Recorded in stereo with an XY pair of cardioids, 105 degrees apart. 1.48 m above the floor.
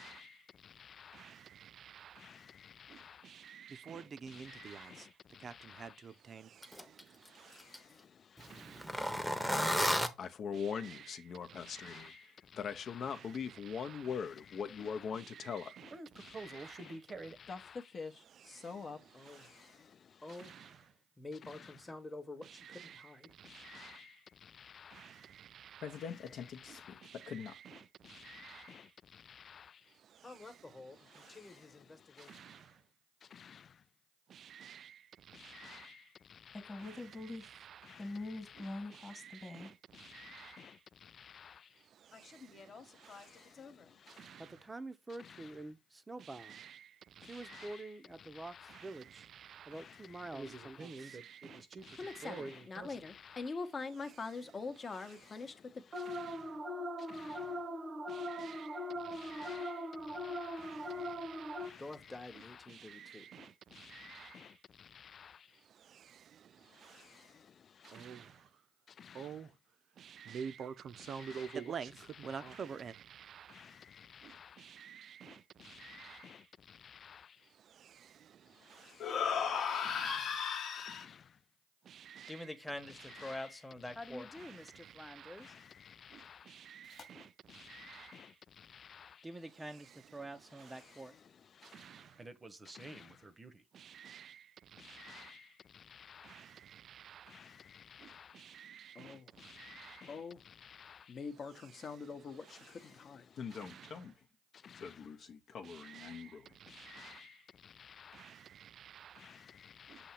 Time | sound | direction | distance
3.7 | a man speaking | 35° right | 0.6 m
6.6 | keys jangling | 10° left | 0.9 m
8.4 | a zipper | 5° left | 0.8 m
10.2 | a man speaking | 55° left | 0.7 m
15.9 | a man speaking | 30° right | 0.8 m
17.5 | a woman speaking | 45° left | 0.7 m
19.1 | a man speaking | 25° left | 1.2 m
25.8 | a man speaking | 65° left | 0.7 m
30.2 | a man speaking | 30° left | 1.2 m
36.5 | a woman speaking | 25° left | 1.4 m
42.1 | a woman speaking | 50° left | 1.2 m
44.4 | a man speaking | 10° right | 0.6 m
50.3 | a man speaking | 30° right | 0.7 m
52.0 | a woman speaking | 35° left | 0.9 m
55.9 | an alarm | 30° right | 0.9 m
61.8 | a man speaking | 20° left | 0.9 m
67.9 | a man speaking | 55° right | 0.7 m
71.5 | a man speaking | 40° right | 0.6 m
79.0 | a shout | 55° left | 0.9 m
82.3 | a man speaking | 15° left | 1.0 m
84.0 | a woman speaking | 15° left | 0.6 m
86.8 | tearing paper | 55° left | 1.3 m
89.2 | a man speaking | 10° right | 0.6 m
92.2 | a man speaking | 20° right | 0.9 m
99.0 | a man speaking | 50° left | 0.9 m
103.4 | a man speaking | 60° left | 0.7 m